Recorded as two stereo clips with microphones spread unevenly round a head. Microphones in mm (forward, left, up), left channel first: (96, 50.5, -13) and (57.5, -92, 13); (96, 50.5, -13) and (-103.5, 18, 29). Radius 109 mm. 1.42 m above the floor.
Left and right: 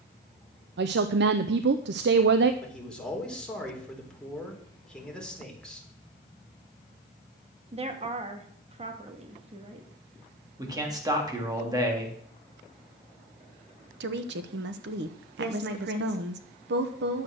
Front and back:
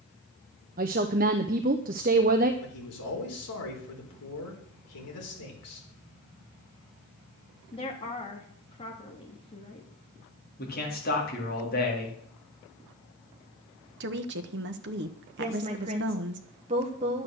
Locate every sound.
0.8 s a woman speaking: 115° right, 0.6 m
2.6 s a man speaking: 10° right, 3.5 m
7.7 s a woman speaking: 60° right, 2 m
10.6 s a man speaking: 40° right, 3.5 m
14.0 s a woman speaking: 125° right, 0.9 m
15.4 s a woman speaking: 105° right, 1.0 m